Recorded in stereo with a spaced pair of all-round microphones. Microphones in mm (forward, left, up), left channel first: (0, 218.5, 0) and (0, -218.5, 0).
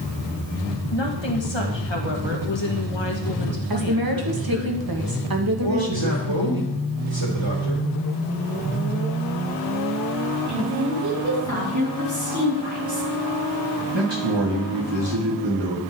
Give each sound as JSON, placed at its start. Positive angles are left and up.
{"t": 0.9, "sound": "a woman speaking", "side_deg": 80, "distance_m": 1.4}
{"t": 3.7, "sound": "a woman speaking", "side_deg": -50, "distance_m": 1.1}
{"t": 5.6, "sound": "a man speaking", "side_deg": 80, "distance_m": 2.0}
{"t": 10.5, "sound": "a woman speaking", "side_deg": -40, "distance_m": 2.5}
{"t": 13.9, "sound": "a man speaking", "side_deg": -70, "distance_m": 1.8}